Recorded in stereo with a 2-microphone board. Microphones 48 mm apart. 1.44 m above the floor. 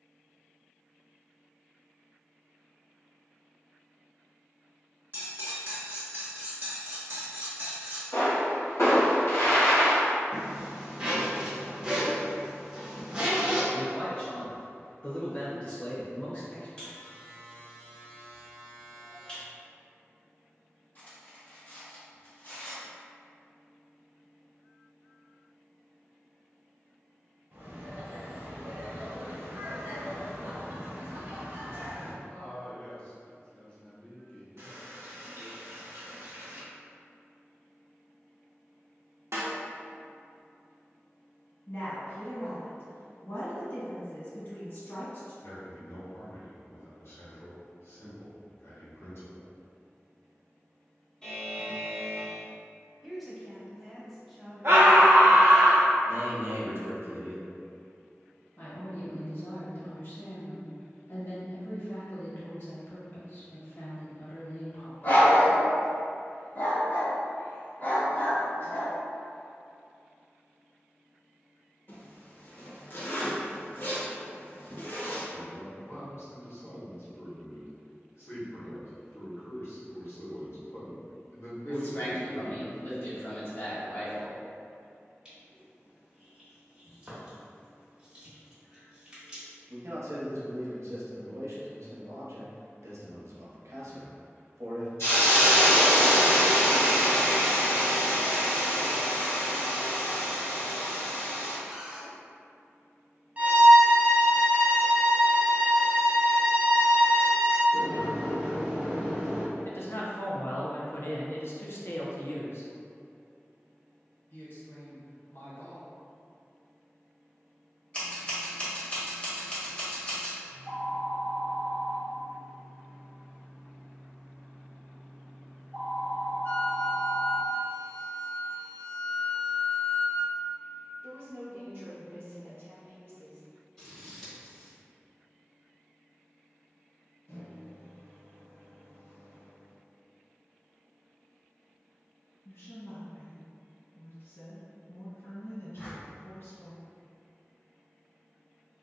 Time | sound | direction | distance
5.1 | cutlery clinking | 50° right (ahead or behind) | 1.0 m
8.1 | a pop | 80° left | 1.3 m
10.3 | a zipper | 20° right (ahead or behind) | 0.8 m
13.7 | a man speaking | 25° left (ahead or behind) | 0.8 m
16.8 | a buzzer | 20° left (ahead or behind) | 1.2 m
20.9 | cutlery clinking | 40° left (ahead or behind) | 1.1 m
27.5 | laughter | 45° right (ahead or behind) | 1.1 m
32.2 | a man speaking | 20° left (ahead or behind) | 0.8 m
34.6 | a running tap | 55° right (ahead or behind) | 0.8 m
39.3 | a snare drum | 70° right (ahead or behind) | 0.7 m
41.7 | a woman speaking | 50° left (ahead or behind) | 1.6 m
45.4 | a man speaking | 60° left (ahead or behind) | 1.1 m
51.2 | a buzzer | 15° left (ahead or behind) | 1.0 m
53.0 | a woman speaking | 5° right (ahead or behind) | 0.9 m
54.6 | a scream | 60° right (ahead or behind) | 0.7 m
56.0 | a man speaking | 55° right (ahead or behind) | 0.7 m
58.6 | a woman speaking | 55° left (ahead or behind) | 1.4 m
65.0 | a dog barking | 40° left (ahead or behind) | 1.5 m
71.9 | a zipper | 45° left (ahead or behind) | 0.8 m
75.3 | a man speaking | 65° left (ahead or behind) | 1.2 m
81.6 | a man speaking | 50° left (ahead or behind) | 0.9 m
85.2 | crushing | 20° right (ahead or behind) | 1.2 m
89.7 | a man speaking | 75° right (ahead or behind) | 0.8 m
95.0 | a hiss | 65° left (ahead or behind) | 1.2 m
101.7 | a cupboard door | 15° right (ahead or behind) | 0.5 m
103.4 | a violin | 30° right (ahead or behind) | 0.6 m
107.7 | boiling | 15° right (ahead or behind) | 1.4 m
109.6 | a man speaking | 55° left (ahead or behind) | 0.6 m
114.3 | a man speaking | 50° left (ahead or behind) | 1.4 m
117.9 | scissors | 25° left (ahead or behind) | 1.1 m
120.5 | a phone ringing | 25° right (ahead or behind) | 0.7 m
126.4 | a flute | 50° left (ahead or behind) | 1.7 m
131.0 | a woman speaking | 55° right (ahead or behind) | 0.8 m
133.8 | scissors | 15° left (ahead or behind) | 1.3 m
137.3 | a microwave | 45° left (ahead or behind) | 1.0 m
142.4 | a woman speaking | 65° left (ahead or behind) | 1.6 m
145.8 | a whoosh | 45° left (ahead or behind) | 1.9 m